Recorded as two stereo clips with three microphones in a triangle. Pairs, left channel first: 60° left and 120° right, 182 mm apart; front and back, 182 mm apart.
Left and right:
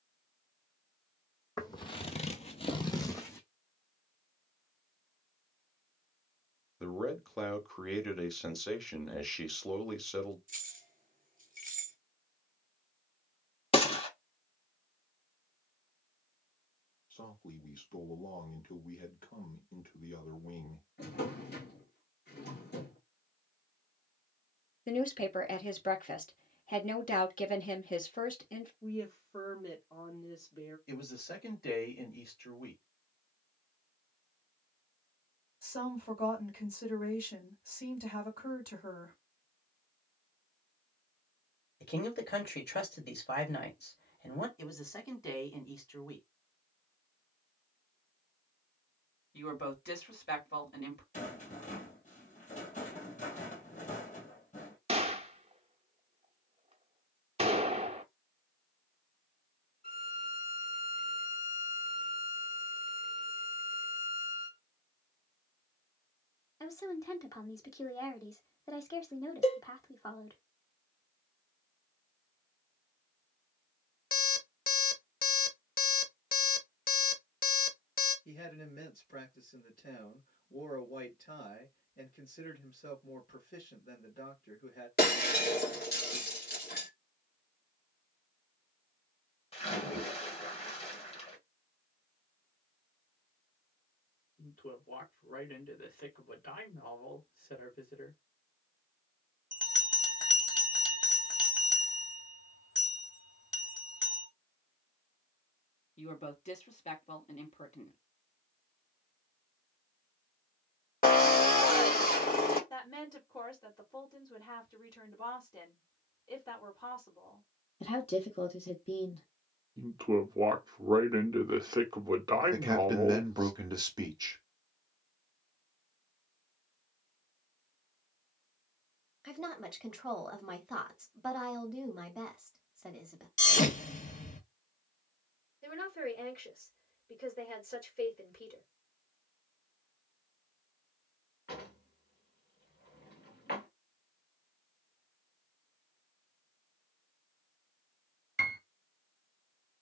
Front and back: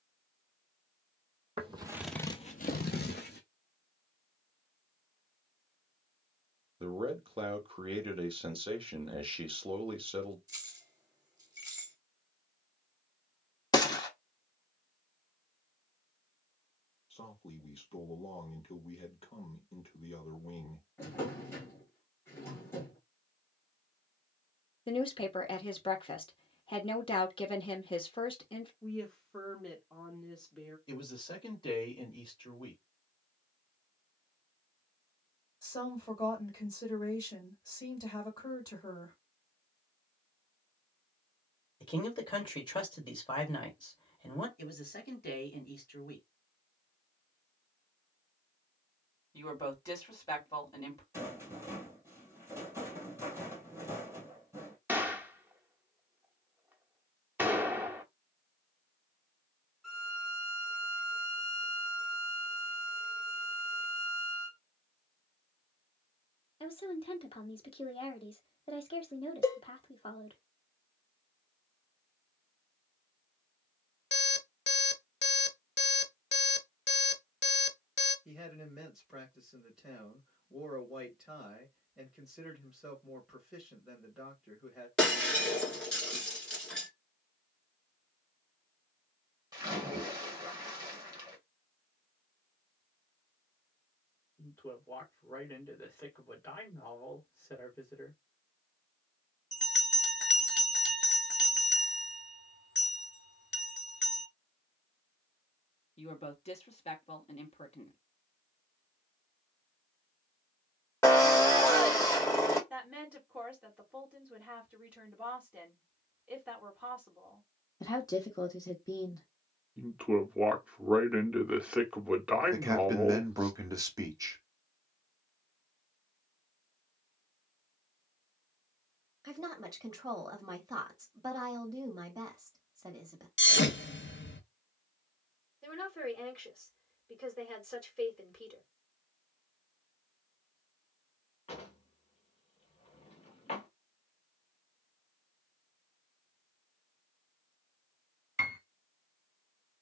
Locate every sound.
1.6 s footsteps: 125° left, 0.9 m; by 3.4 s 15° right, 1.3 m
6.8 s a man speaking: 150° left, 0.8 m
10.5 s keys jangling: 120° right, 1.0 m
13.7 s a gunshot: 50° left, 0.9 m
17.1 s a man speaking: 45° left, 1.2 m
21.0 s a drawer: 75° left, 1.7 m
24.9 s a woman speaking: 50° left, 1.0 m
28.8 s a woman speaking: 80° left, 1.0 m
30.9 s a man speaking: 60° left, 1.9 m
35.6 s a woman speaking: 65° left, 2.5 m
41.8 s a man speaking: 60° left, 2 m
44.6 s a man speaking: 10° right, 1.5 m
49.3 s a woman speaking: 70° left, 2.5 m
51.1 s a rattle: 105° left, 2 m
54.9 s a gunshot: 110° right, 0.6 m
59.8 s a violin: 90° left, 2 m
66.6 s a woman speaking: 5° left, 0.9 m
69.4 s a cowbell: 55° left, 0.5 m
74.1 s an alarm clock: 20° left, 0.6 m
78.2 s a man speaking: 95° left, 1.9 m
85.0 s breaking glass: 85° left, 1.8 m
89.5 s a splash: 110° left, 1.5 m
94.4 s a man speaking: 75° left, 2 m
99.5 s a bell: 5° right, 1.3 m
106.0 s a woman speaking: 35° left, 0.9 m
111.0 s a drill: 75° left, 2 m
112.7 s a woman speaking: 105° left, 1.5 m
117.8 s a woman speaking: 55° left, 0.9 m
119.8 s a man speaking: 110° right, 0.7 m
122.5 s a man speaking: 140° right, 0.7 m
129.2 s a woman speaking: 160° left, 1.1 m
133.4 s a thud: 10° left, 0.6 m
135.6 s a woman speaking: 85° left, 2.5 m
141.5 s a drawer: 50° left, 1.1 m
148.4 s a piano: 110° right, 0.8 m